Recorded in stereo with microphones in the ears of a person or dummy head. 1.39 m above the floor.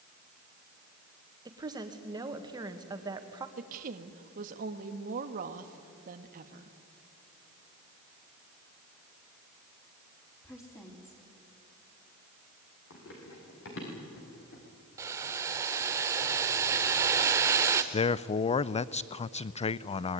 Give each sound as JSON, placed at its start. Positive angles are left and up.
{"t": 1.4, "sound": "a woman speaking", "side_deg": -25, "distance_m": 1.9}
{"t": 3.6, "sound": "a woman speaking", "side_deg": -50, "distance_m": 1.7}
{"t": 10.4, "sound": "a woman speaking", "side_deg": 15, "distance_m": 3.5}
{"t": 12.9, "sound": "running footsteps", "side_deg": 70, "distance_m": 7.5}
{"t": 15.0, "sound": "boiling", "side_deg": -20, "distance_m": 1.2}
{"t": 17.9, "sound": "a man speaking", "side_deg": 25, "distance_m": 0.5}